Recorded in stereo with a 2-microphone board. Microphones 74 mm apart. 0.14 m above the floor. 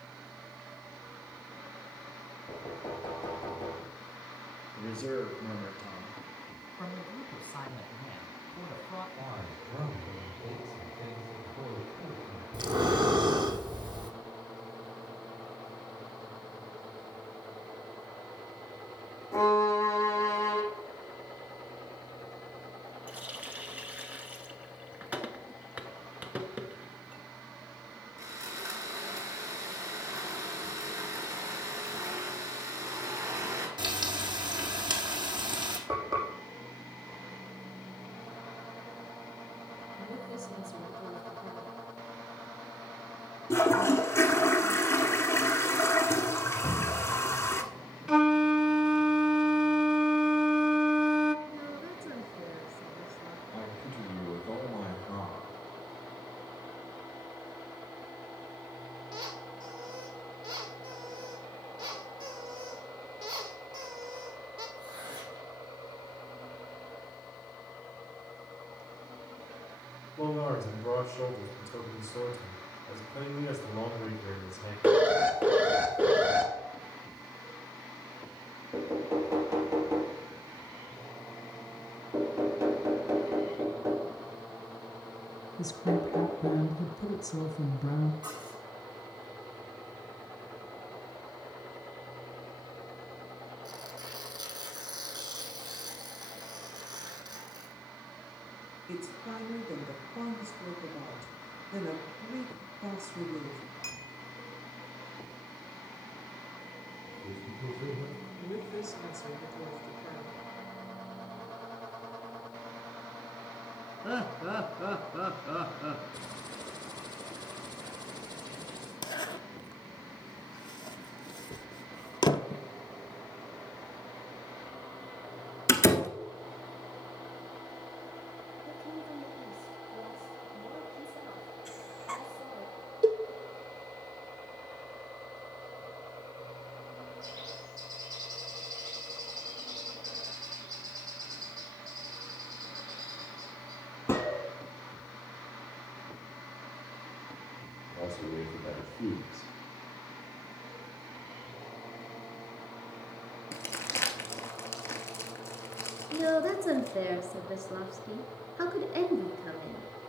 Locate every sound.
2.5 s knocking: 80° left, 5.5 m
4.8 s a man speaking: 10° left (ahead or behind), 3 m
6.8 s a man speaking: 20° left (ahead or behind), 1.4 m
9.2 s a man speaking: 70° right (ahead or behind), 8 m
12.5 s breathing: 80° right, 1.6 m
19.3 s a violin: 40° left (ahead or behind), 2.5 m
23.1 s a running tap: 20° right (ahead or behind), 1.3 m
28.2 s sawing: 45° right (ahead or behind), 2.5 m
33.8 s frying: 75° right (ahead or behind), 1.4 m
35.9 s frying: 55° right (ahead or behind), 5.5 m
40.0 s a woman speaking: 55° right (ahead or behind), 2.5 m
43.5 s a toilet flushing: 35° left (ahead or behind), 1.5 m
46.6 s dripping: 5° right (ahead or behind), 1.7 m
48.1 s a flute: 10° right (ahead or behind), 0.7 m
51.5 s a woman speaking: 40° right (ahead or behind), 1.9 m
53.5 s a man speaking: 25° left (ahead or behind), 4.5 m
59.1 s a squeak: 90° right, 2.0 m
64.8 s tearing paper: 75° right (ahead or behind), 4 m
70.2 s a man speaking: 35° left (ahead or behind), 5.5 m
74.8 s an alarm: 25° right (ahead or behind), 2 m
78.7 s knocking: 40° right (ahead or behind), 3 m
85.6 s a woman speaking: 55° left (ahead or behind), 1.9 m
88.2 s dishes clattering: 75° right (ahead or behind), 7.5 m
93.7 s tearing paper: 70° right (ahead or behind), 3 m
98.9 s a woman speaking: 40° right (ahead or behind), 3 m
103.8 s a clink: 40° left (ahead or behind), 2.5 m
107.1 s a man speaking: 75° right (ahead or behind), 6.5 m
108.4 s a woman speaking: 40° left (ahead or behind), 2.5 m
114.0 s laughter: 15° right (ahead or behind), 1.2 m
116.1 s typing on a keyboard: 75° right (ahead or behind), 3.5 m
119.0 s a zipper: 75° left (ahead or behind), 0.7 m
125.7 s a door slam: 40° left (ahead or behind), 1.5 m
128.7 s a woman speaking: 60° right (ahead or behind), 5 m
131.7 s breathing: 10° right (ahead or behind), 0.8 m
133.0 s a cowbell: 70° right (ahead or behind), 1.2 m
137.2 s a bird: 55° right (ahead or behind), 6.5 m
144.1 s a gunshot: 35° left (ahead or behind), 1.6 m
147.9 s a man speaking: 40° left (ahead or behind), 5.5 m
153.5 s crumpling: 35° left (ahead or behind), 1.3 m
156.1 s a woman speaking: 40° right (ahead or behind), 1.9 m